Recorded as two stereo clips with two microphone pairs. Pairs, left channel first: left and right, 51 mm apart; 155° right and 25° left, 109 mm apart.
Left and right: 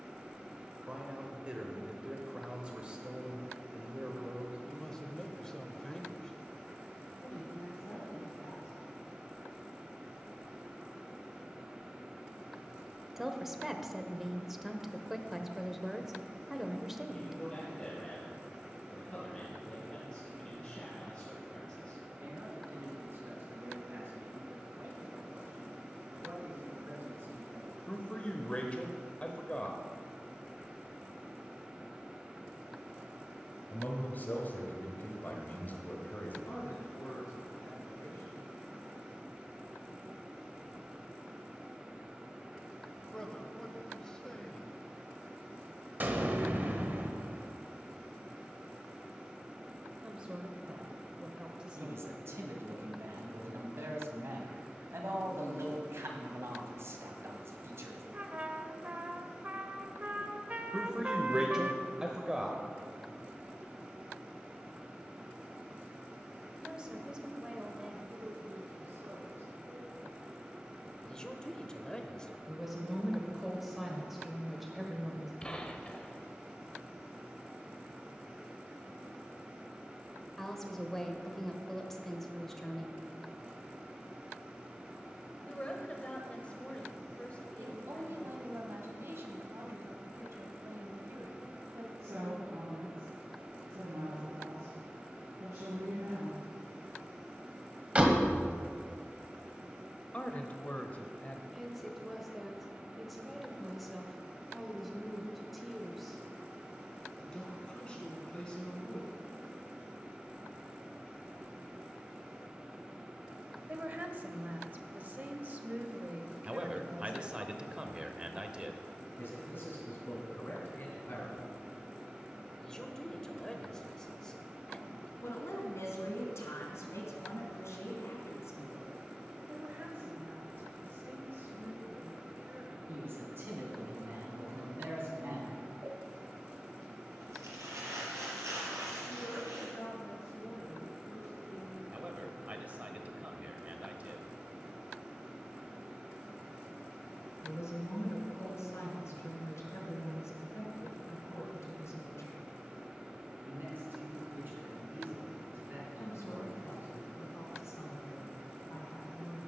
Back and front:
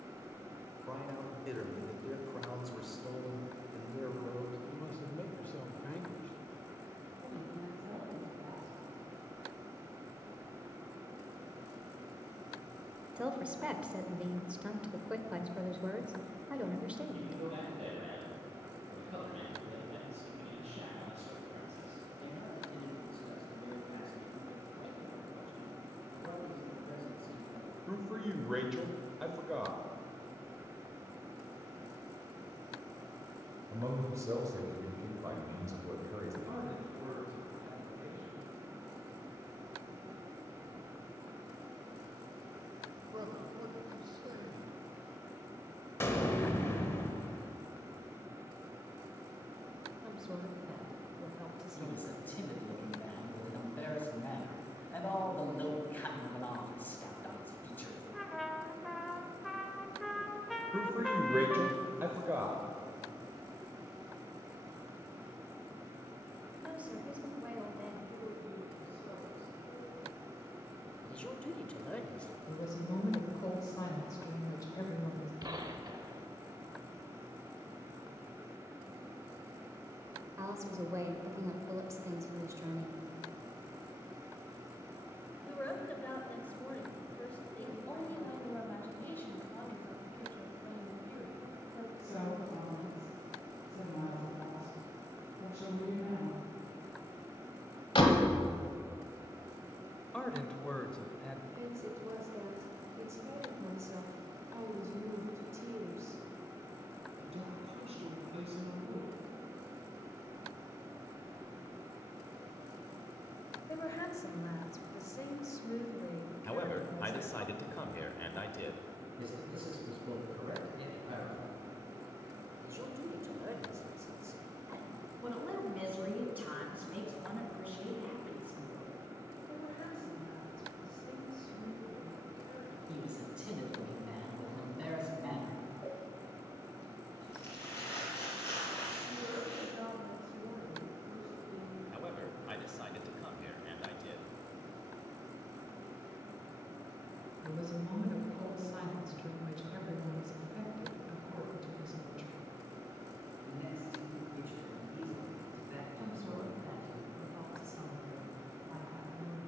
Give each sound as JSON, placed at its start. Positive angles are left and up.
{"t": 0.9, "sound": "a man speaking", "azimuth_deg": -60, "distance_m": 1.3}
{"t": 4.7, "sound": "a man speaking", "azimuth_deg": 145, "distance_m": 0.9}
{"t": 7.2, "sound": "a woman speaking", "azimuth_deg": 80, "distance_m": 5.5}
{"t": 13.2, "sound": "a woman speaking", "azimuth_deg": -20, "distance_m": 0.8}
{"t": 17.1, "sound": "a man speaking", "azimuth_deg": 30, "distance_m": 4.5}
{"t": 22.2, "sound": "a man speaking", "azimuth_deg": -125, "distance_m": 3.0}
{"t": 27.9, "sound": "a man speaking", "azimuth_deg": 105, "distance_m": 1.0}
{"t": 33.7, "sound": "a man speaking", "azimuth_deg": 65, "distance_m": 1.9}
{"t": 36.5, "sound": "a man speaking", "azimuth_deg": 85, "distance_m": 4.5}
{"t": 43.1, "sound": "a man speaking", "azimuth_deg": 20, "distance_m": 1.3}
{"t": 46.0, "sound": "an explosion", "azimuth_deg": -100, "distance_m": 1.1}
{"t": 50.0, "sound": "a woman speaking", "azimuth_deg": -50, "distance_m": 1.0}
{"t": 51.8, "sound": "a man speaking", "azimuth_deg": -85, "distance_m": 1.9}
{"t": 58.1, "sound": "a trumpet", "azimuth_deg": -65, "distance_m": 0.8}
{"t": 60.7, "sound": "a man speaking", "azimuth_deg": -25, "distance_m": 1.0}
{"t": 66.6, "sound": "a woman speaking", "azimuth_deg": -40, "distance_m": 1.6}
{"t": 68.1, "sound": "a woman speaking", "azimuth_deg": -125, "distance_m": 5.5}
{"t": 71.0, "sound": "a man speaking", "azimuth_deg": 140, "distance_m": 0.9}
{"t": 72.5, "sound": "a woman speaking", "azimuth_deg": -170, "distance_m": 1.6}
{"t": 75.4, "sound": "a gunshot", "azimuth_deg": 30, "distance_m": 1.0}
{"t": 80.4, "sound": "a woman speaking", "azimuth_deg": 15, "distance_m": 1.2}
{"t": 85.5, "sound": "a woman speaking", "azimuth_deg": 135, "distance_m": 1.6}
{"t": 87.6, "sound": "a woman speaking", "azimuth_deg": -85, "distance_m": 1.8}
{"t": 92.0, "sound": "a woman speaking", "azimuth_deg": -95, "distance_m": 4.5}
{"t": 98.0, "sound": "a door slam", "azimuth_deg": -145, "distance_m": 1.6}
{"t": 100.1, "sound": "a man speaking", "azimuth_deg": 125, "distance_m": 1.1}
{"t": 101.5, "sound": "a woman speaking", "azimuth_deg": 0, "distance_m": 1.1}
{"t": 107.2, "sound": "a man speaking", "azimuth_deg": 20, "distance_m": 3.5}
{"t": 113.7, "sound": "a woman speaking", "azimuth_deg": -115, "distance_m": 1.1}
{"t": 116.5, "sound": "a man speaking", "azimuth_deg": -120, "distance_m": 0.9}
{"t": 119.2, "sound": "a man speaking", "azimuth_deg": 50, "distance_m": 3.0}
{"t": 122.6, "sound": "a man speaking", "azimuth_deg": 30, "distance_m": 1.4}
{"t": 125.2, "sound": "a woman speaking", "azimuth_deg": 100, "distance_m": 2.5}
{"t": 129.5, "sound": "a woman speaking", "azimuth_deg": -120, "distance_m": 3.0}
{"t": 132.9, "sound": "a man speaking", "azimuth_deg": -55, "distance_m": 3.5}
{"t": 135.8, "sound": "crumpling", "azimuth_deg": -90, "distance_m": 4.0}
{"t": 139.1, "sound": "a woman speaking", "azimuth_deg": 70, "distance_m": 4.5}
{"t": 141.9, "sound": "a man speaking", "azimuth_deg": -55, "distance_m": 1.4}
{"t": 147.4, "sound": "a woman speaking", "azimuth_deg": 105, "distance_m": 3.0}
{"t": 153.4, "sound": "a man speaking", "azimuth_deg": -45, "distance_m": 4.0}
{"t": 156.0, "sound": "a woman speaking", "azimuth_deg": 90, "distance_m": 3.0}